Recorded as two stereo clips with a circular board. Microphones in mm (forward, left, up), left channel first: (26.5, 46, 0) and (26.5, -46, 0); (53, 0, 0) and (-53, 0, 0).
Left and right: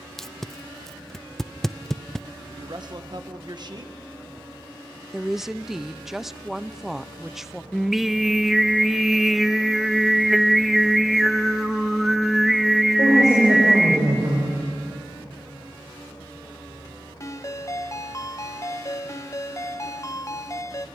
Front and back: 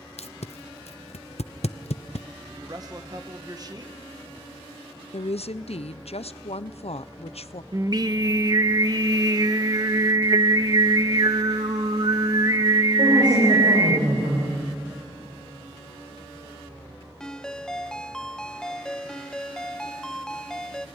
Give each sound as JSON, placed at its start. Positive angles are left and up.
{"t": 0.2, "sound": "tape being pulled", "azimuth_deg": 5, "distance_m": 0.7}
{"t": 2.5, "sound": "a man speaking", "azimuth_deg": -125, "distance_m": 1.5}
{"t": 5.1, "sound": "a woman speaking", "azimuth_deg": -5, "distance_m": 0.6}
{"t": 7.7, "sound": "singing", "azimuth_deg": -175, "distance_m": 0.9}
{"t": 13.0, "sound": "a woman speaking", "azimuth_deg": -135, "distance_m": 5.0}
{"t": 17.2, "sound": "a ringtone", "azimuth_deg": 80, "distance_m": 0.5}